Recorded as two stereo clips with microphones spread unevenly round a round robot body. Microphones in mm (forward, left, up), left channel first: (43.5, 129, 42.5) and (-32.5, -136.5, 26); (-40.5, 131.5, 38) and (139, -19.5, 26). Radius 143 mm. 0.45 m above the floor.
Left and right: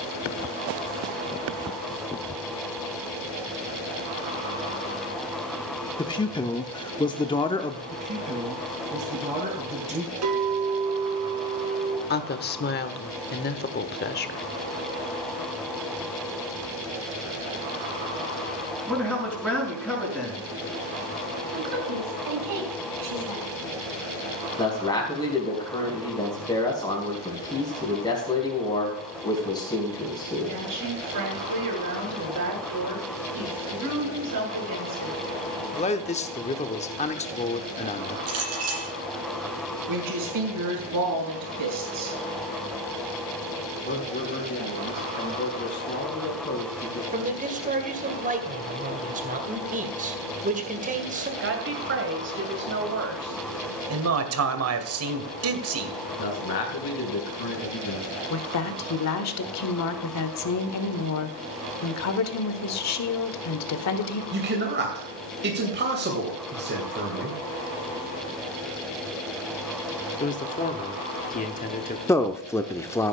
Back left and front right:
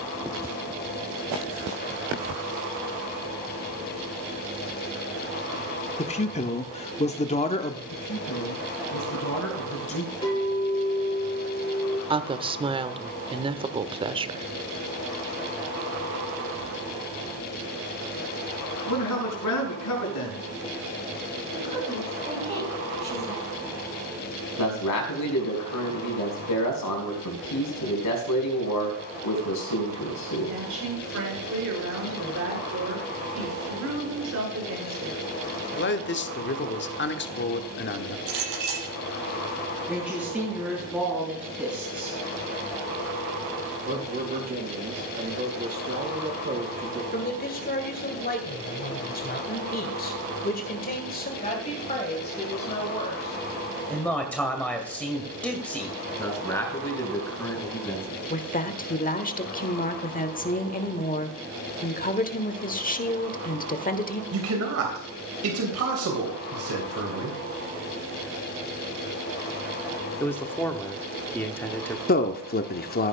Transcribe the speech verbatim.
The pupil was the daughter of the pupil was the daughter of the Duke. Athos smiled with ineffable pleasure. Wonder how much ground you covered then. Thus rapidly did the current events bear us onward from peace to the desolating war which was soon to ensue. Dashing frantically around the black river, he threw himself against it. Below this, the river was unexplored and unknown. Rich's fingers balled into fists. Once there were engines, and both were strongly opposed to the... From the discharges of lightning among these mountain peaks, which contained so... God be praised, it was no worse. In my time I have seen Dipsy. Thus rapidly did the current of events. With that he lashed at King Mark without saying any more, and covered him with his shield and defended him. You cannot! It's impossible, he said firmly. It was the former he intended to... So flippity-flop.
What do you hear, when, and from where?
6.0 s a man speaking: 130° left, 0.7 m
7.9 s a man speaking: 175° right, 5.5 m
10.2 s a clink: 145° right, 4 m
12.1 s a woman speaking: 20° left, 1.1 m
18.9 s a man speaking: 165° left, 5.5 m
21.5 s a woman speaking: 110° right, 6 m
24.6 s a man speaking: 150° left, 4.5 m
30.5 s a woman speaking: 85° right, 8 m
35.7 s a man speaking: 135° left, 1.1 m
38.3 s a clink: 65° right, 8 m
39.9 s a woman speaking: 125° right, 5 m
43.9 s a man speaking: 10° left, 4.5 m
47.1 s a man speaking: 165° right, 2 m
51.4 s a woman speaking: 155° right, 2 m
53.9 s a man speaking: 135° right, 1.9 m
56.2 s a man speaking: 60° left, 4.5 m
58.3 s a woman speaking: 90° left, 1.5 m
64.3 s a man speaking: 55° right, 3 m
70.2 s a man speaking: 65° left, 1.4 m
72.1 s a man speaking: 155° left, 0.8 m